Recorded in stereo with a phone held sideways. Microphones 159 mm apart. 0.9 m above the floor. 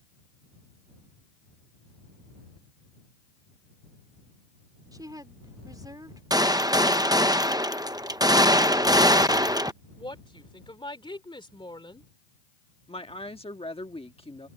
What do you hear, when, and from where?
4.9 s a woman speaking: 25° right (ahead or behind)
6.3 s a gunshot: 25° right (ahead or behind)
10.0 s a woman speaking: 30° left (ahead or behind)
12.9 s a woman speaking: 35° left (ahead or behind)